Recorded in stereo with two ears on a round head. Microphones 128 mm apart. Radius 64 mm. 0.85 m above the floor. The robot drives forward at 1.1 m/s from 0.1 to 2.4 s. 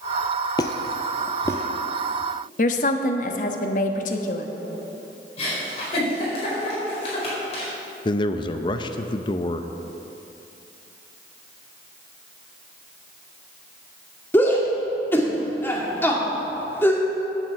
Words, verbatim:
Here's something as has been made particular. Then there was a rush to the door.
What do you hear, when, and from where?
0.6 s a squeak: 25° left (ahead or behind), 0.9 m; by 1.6 s 15° left (ahead or behind), 1.4 m
2.6 s a woman speaking: 55° left (ahead or behind), 1.0 m
5.4 s a giggle: 45° left (ahead or behind), 4.5 m
8.1 s a man speaking: 30° left (ahead or behind), 0.6 m
14.3 s a shout: 15° left (ahead or behind), 2.0 m